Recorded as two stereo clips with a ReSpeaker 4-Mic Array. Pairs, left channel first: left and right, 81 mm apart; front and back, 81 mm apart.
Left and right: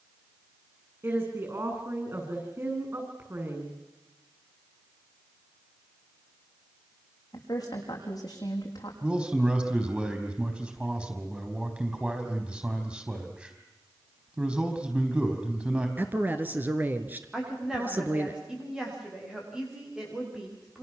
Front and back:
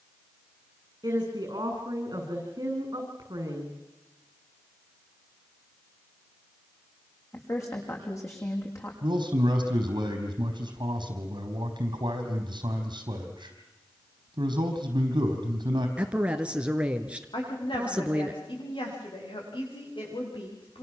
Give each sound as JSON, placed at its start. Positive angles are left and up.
{"t": 1.0, "sound": "a woman speaking", "azimuth_deg": -145, "distance_m": 8.5}
{"t": 7.3, "sound": "a woman speaking", "azimuth_deg": 50, "distance_m": 6.5}
{"t": 9.0, "sound": "a man speaking", "azimuth_deg": -160, "distance_m": 4.0}
{"t": 16.0, "sound": "a man speaking", "azimuth_deg": -120, "distance_m": 1.6}
{"t": 17.3, "sound": "a woman speaking", "azimuth_deg": -10, "distance_m": 9.5}